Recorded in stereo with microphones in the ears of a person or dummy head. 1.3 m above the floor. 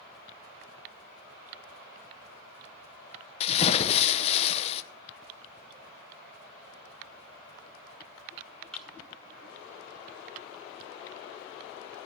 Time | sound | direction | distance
3.4 | a splash | 35° left (ahead or behind) | 0.8 m
8.7 | a thud | 10° left (ahead or behind) | 1.7 m